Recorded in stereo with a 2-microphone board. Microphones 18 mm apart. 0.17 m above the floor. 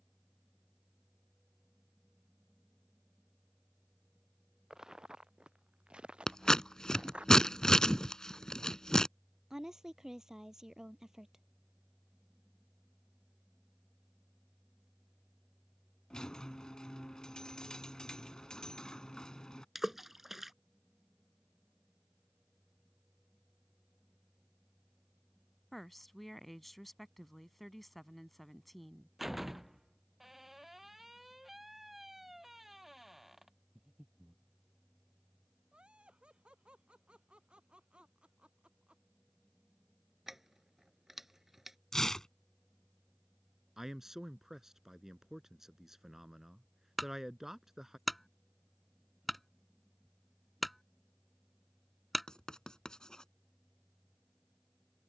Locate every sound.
4.7 s footsteps: 30° right (ahead or behind); by 7.3 s 80° right
6.3 s scissors: 40° left (ahead or behind)
9.5 s a woman speaking: 25° right (ahead or behind)
16.1 s a squeak: 45° left (ahead or behind)
19.8 s a splash: 15° right (ahead or behind)
25.7 s a woman speaking: 5° left (ahead or behind)
29.2 s a door slam: 10° right (ahead or behind)
33.8 s breathing: 30° right (ahead or behind)
35.7 s laughter: 75° right (ahead or behind)
40.3 s keys jangling: 15° right (ahead or behind)
41.9 s tearing paper: 30° left (ahead or behind)
43.8 s a man speaking: 20° right (ahead or behind)
47.0 s a clunk: 5° left (ahead or behind)
52.3 s writing: 45° left (ahead or behind)